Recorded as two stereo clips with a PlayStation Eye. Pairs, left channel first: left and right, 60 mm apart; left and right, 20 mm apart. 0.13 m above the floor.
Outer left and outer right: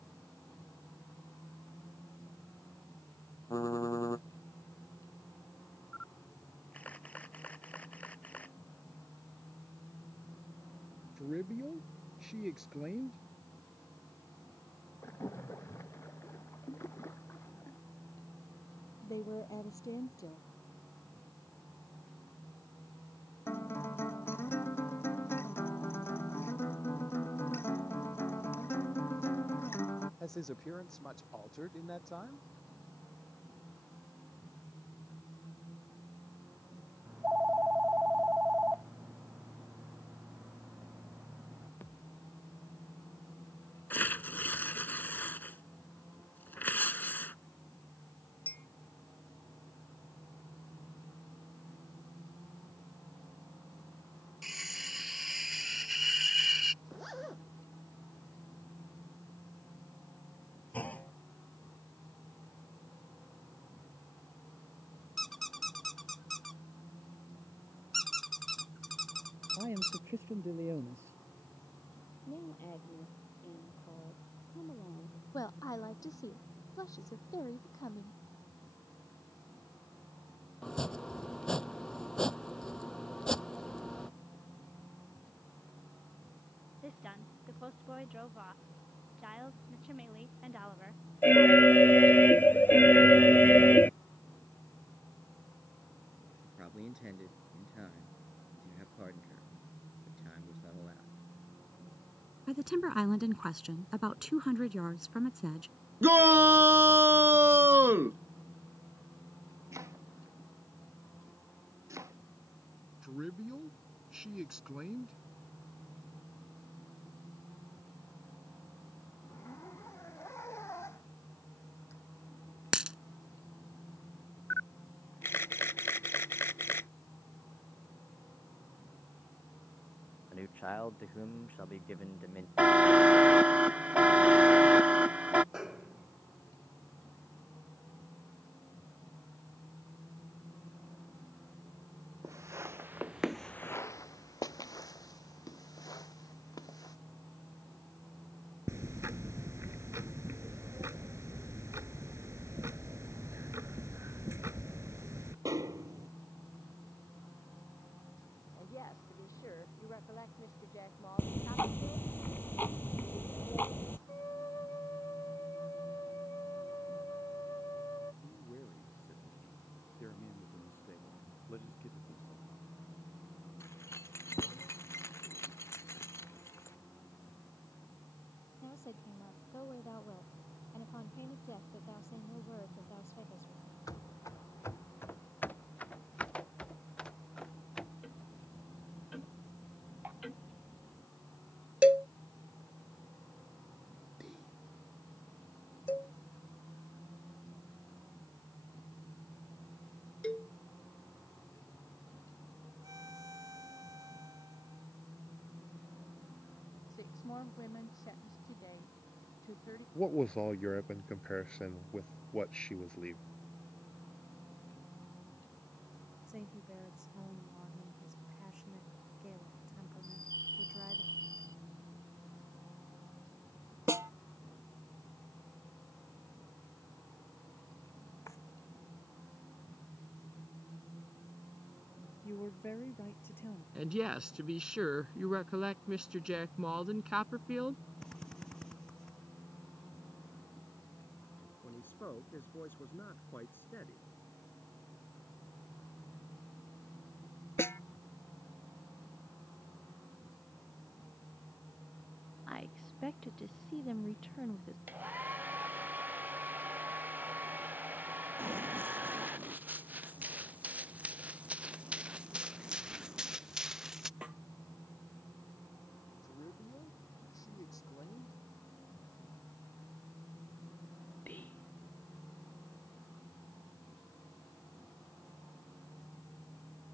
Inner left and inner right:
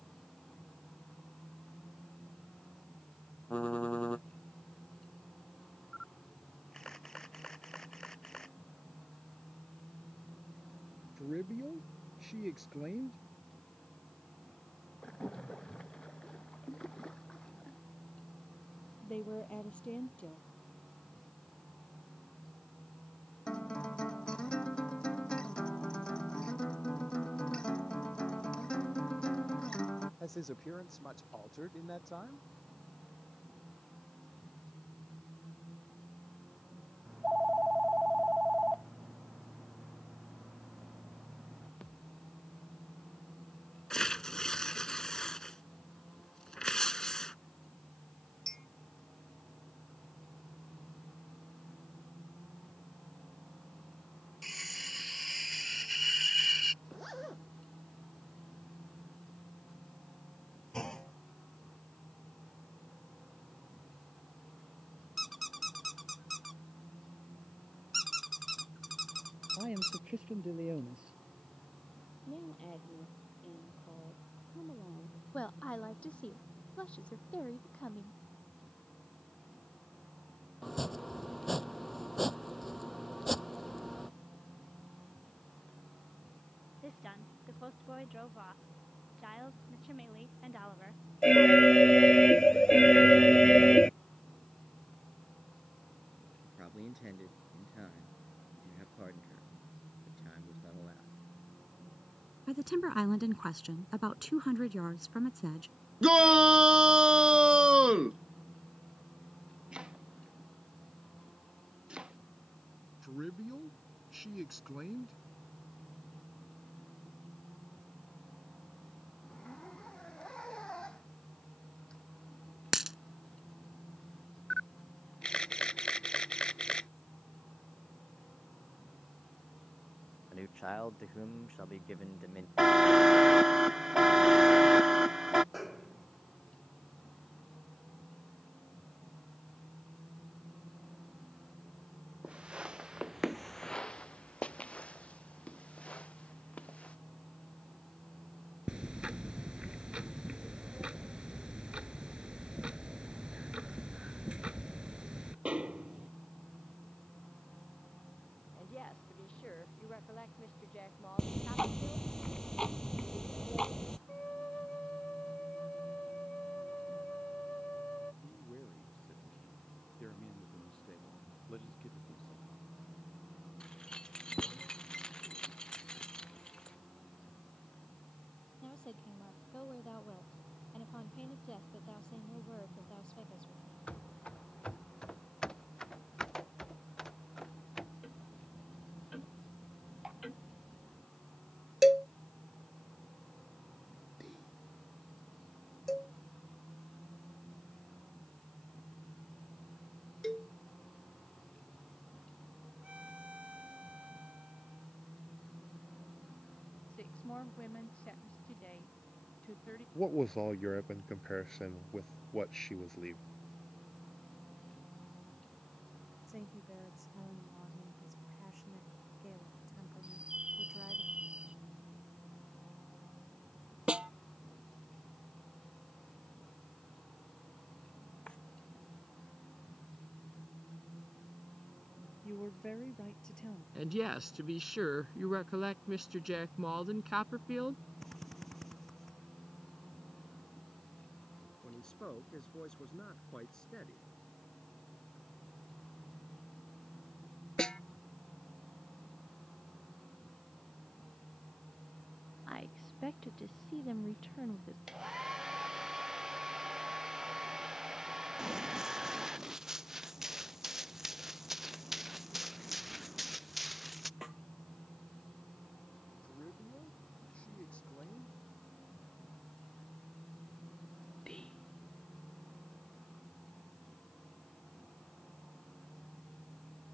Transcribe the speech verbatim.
Trivial? She exclaimed. They were at a standstill. Has his appearance much altered in that time? I am Sir Tristram de Leonis. Name Agnes, Anne called. Come along. Well, I like to see it. Blushes are very becoming. This done, the postboy drove off. Giles, Mister Maylie, and Oliver. Probably intended, in time, to have pardoned her, but time was not allowed. By the timber island in question, about two hundred yards from its edge. Goal! Trivial? She exclaimed. A new child to whom shall be given dominion. Yes, to be sure. You recollect Mister Jack Mauldin Copperfield? Be wary, said Mister There are men within the stable. Let us get at them somehow. Now said King Mark, go where thou wilt, and upon pain of death that thou say no word that thou spakest with me. Six more women sentenced to date to thirty. What was all Europe in comparison with what she was leaving? Saint Hubert's own longing, his passionate Gaelic temperament, would drive it. You were very right to tell me. And yes, to be sure, you recollect Mister Jack Mauldin Copperfield? When he spoke, his voice was not quite steady. I expected to see them return with his...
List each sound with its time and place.
3.5 s typing on a keyboard: 60° left (ahead or behind)
5.9 s a camera shutter: 25° left (ahead or behind)
11.2 s a man speaking: 5° right (ahead or behind)
15.0 s a splash: 45° left (ahead or behind)
19.0 s a woman speaking: 70° left (ahead or behind)
23.5 s a guitar: 40° left (ahead or behind)
30.2 s a man speaking: 5° left (ahead or behind)
37.0 s a phone ringing: 25° right (ahead or behind)
41.8 s a thud: 35° left (ahead or behind)
43.9 s tearing paper: 35° left (ahead or behind)
48.5 s a clink: 30° left (ahead or behind)
54.4 s cutlery clinking: 5° right (ahead or behind)
56.8 s a zipper: centre (ahead or behind)
60.7 s a clunk: 25° left (ahead or behind)
65.2 s a squeak: 5° left (ahead or behind)
69.6 s a man speaking: 50° right (ahead or behind)
72.3 s a woman speaking: 40° left (ahead or behind)
75.3 s a woman speaking: 70° left (ahead or behind)
80.6 s chopping: 10° left (ahead or behind)
86.8 s a woman speaking: 15° right (ahead or behind)
91.2 s an alarm: 35° left (ahead or behind)
96.4 s a man speaking: 10° right (ahead or behind)
102.5 s a woman speaking: 5° right (ahead or behind)
106.0 s a shout: 40° right (ahead or behind)
109.7 s chopping: 55° right (ahead or behind)
113.0 s a man speaking: 10° right (ahead or behind)
119.2 s a zipper: 45° left (ahead or behind)
122.7 s a dropped coin: 15° right (ahead or behind)
124.5 s a camera shutter: 45° left (ahead or behind)
130.3 s a man speaking: 25° left (ahead or behind)
132.6 s a buzzer: 20° right (ahead or behind)
135.5 s a snare drum: 15° right (ahead or behind)
142.2 s footsteps: 55° right (ahead or behind); by 147.0 s 85° left
148.7 s ticking: 50° right (ahead or behind)
155.4 s a snare drum: 65° right (ahead or behind)
158.6 s a woman speaking: 65° left (ahead or behind)
161.2 s ticking: 35° left (ahead or behind)
164.1 s a flute: 60° left (ahead or behind)
168.2 s a man speaking: 40° left (ahead or behind)
173.6 s keys jangling: 50° left (ahead or behind)
178.6 s a woman speaking: 45° left (ahead or behind)
183.9 s running footsteps: 75° left (ahead or behind); by 187.9 s 10° left (ahead or behind)
188.0 s ticking: centre (ahead or behind)
190.0 s dripping: 30° right (ahead or behind)
191.8 s a cowbell: 20° right (ahead or behind)
194.2 s whispering: 10° right (ahead or behind)
195.9 s a cowbell: 25° left (ahead or behind)
200.2 s a cowbell: 20° left (ahead or behind)
202.8 s a violin: 80° right
206.9 s a woman speaking: 80° left
209.9 s a man speaking: 15° left (ahead or behind)
216.3 s a woman speaking: 10° right (ahead or behind)
220.0 s a bird: 70° right (ahead or behind)
223.9 s a snare drum: 50° right (ahead or behind)
228.3 s a drawer: 60° left (ahead or behind)
232.2 s a woman speaking: 40° left (ahead or behind)
233.8 s a woman speaking: 10° right (ahead or behind)
238.0 s a drill: 10° left (ahead or behind)
241.6 s a man speaking: 35° left (ahead or behind)
247.6 s a snare drum: 45° left (ahead or behind)
252.5 s a woman speaking: 5° left (ahead or behind)
254.9 s a hair dryer: 30° right (ahead or behind)
258.4 s running footsteps: 35° right (ahead or behind); by 264.1 s 10° right (ahead or behind)
264.2 s a snare drum: 20° right (ahead or behind)
266.2 s a man speaking: 75° left (ahead or behind)
271.3 s whispering: 30° left (ahead or behind)